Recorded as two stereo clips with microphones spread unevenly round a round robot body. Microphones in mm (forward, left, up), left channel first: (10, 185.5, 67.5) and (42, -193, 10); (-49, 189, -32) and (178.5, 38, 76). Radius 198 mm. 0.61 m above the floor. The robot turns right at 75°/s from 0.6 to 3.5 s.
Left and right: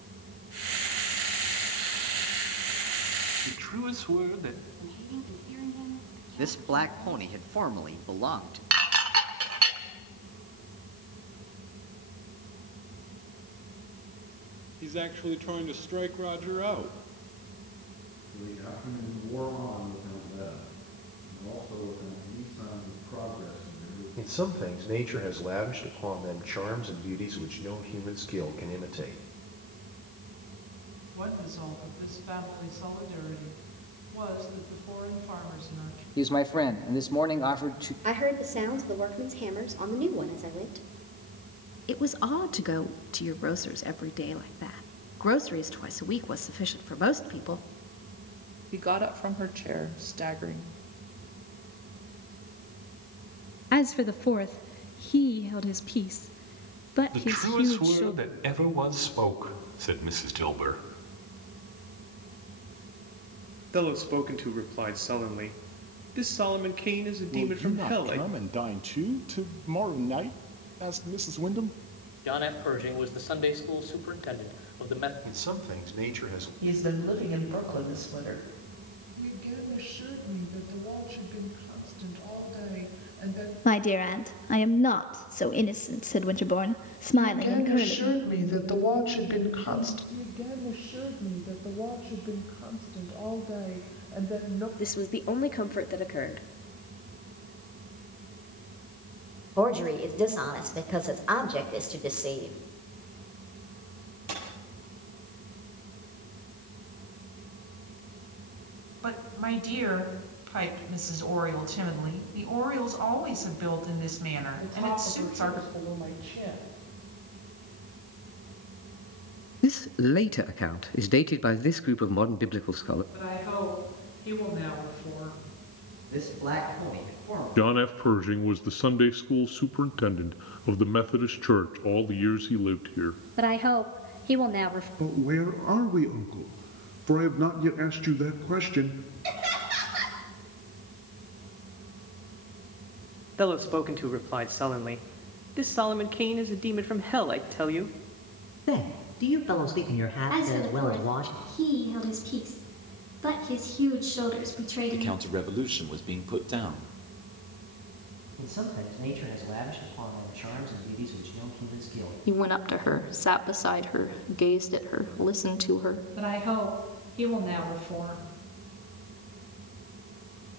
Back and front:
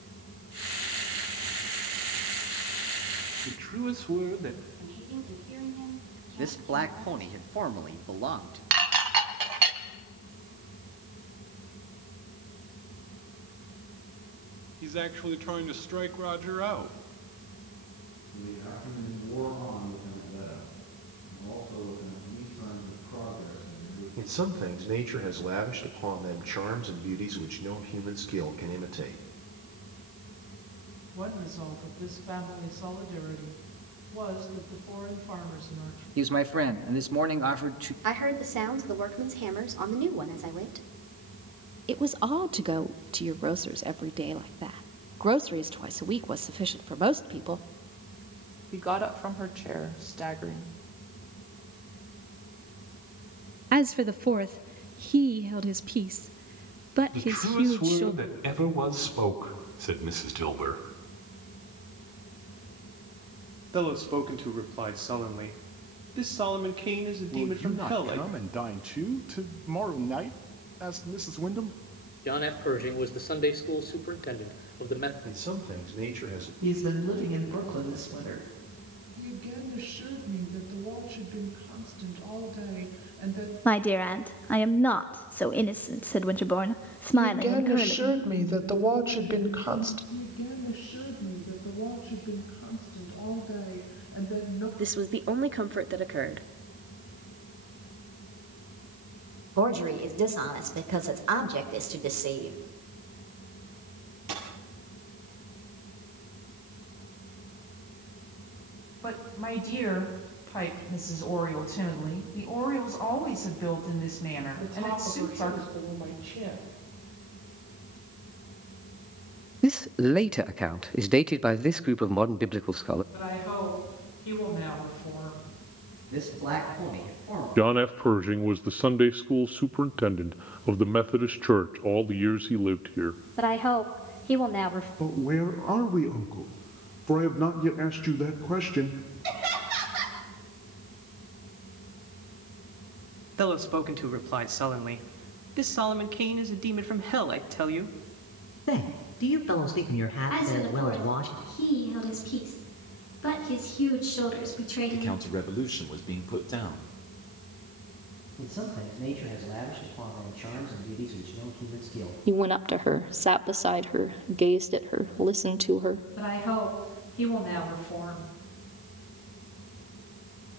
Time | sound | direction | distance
3.4 | a man speaking | 110° right | 1.5 m
4.8 | a woman speaking | 55° right | 6 m
6.4 | a man speaking | 95° right | 0.9 m
8.7 | dishes clattering | 35° right | 1.3 m
14.8 | a man speaking | 30° right | 1.7 m
18.3 | a man speaking | 175° right | 9 m
24.2 | a man speaking | straight ahead | 2.5 m
31.1 | a woman speaking | 75° right | 5 m
36.2 | a man speaking | 10° left | 1.4 m
38.0 | a woman speaking | 20° right | 2.5 m
41.9 | a woman speaking | 65° left | 1.0 m
48.7 | a woman speaking | 140° right | 1.3 m
53.7 | a woman speaking | 40° left | 0.6 m
57.1 | a man speaking | 85° right | 1.9 m
63.7 | a man speaking | 125° right | 1.5 m
67.3 | a man speaking | 145° right | 1.0 m
72.2 | a man speaking | 110° left | 2.5 m
75.2 | a man speaking | 110° right | 2.5 m
76.6 | a woman speaking | 85° right | 3.5 m
79.2 | a woman speaking | 60° right | 9.5 m
83.7 | a woman speaking | 160° left | 0.7 m
87.2 | a woman speaking | 50° left | 2.5 m
90.1 | a woman speaking | 170° right | 2.5 m
94.8 | a woman speaking | 25° left | 1.5 m
99.6 | a woman speaking | straight ahead | 3 m
104.3 | a dropped coin | 65° right | 7.5 m
109.0 | a woman speaking | 135° right | 3 m
114.6 | a woman speaking | 60° right | 3.5 m
119.6 | a man speaking | 110° left | 0.6 m
123.1 | a woman speaking | 160° left | 7 m
126.1 | a man speaking | 75° right | 7.5 m
127.6 | a man speaking | 100° left | 0.5 m
133.4 | a woman speaking | 145° right | 1.2 m
135.0 | a man speaking | 135° right | 1.0 m
139.2 | laughter | 65° right | 9.5 m
143.4 | a man speaking | 10° right | 1.4 m
148.7 | a man speaking | 155° left | 1.5 m
150.3 | a woman speaking | 165° right | 5.5 m
154.9 | a man speaking | 155° right | 1.7 m
158.4 | a man speaking | 130° right | 3.5 m
162.3 | a woman speaking | 45° left | 1.2 m
166.2 | a woman speaking | 160° right | 5.5 m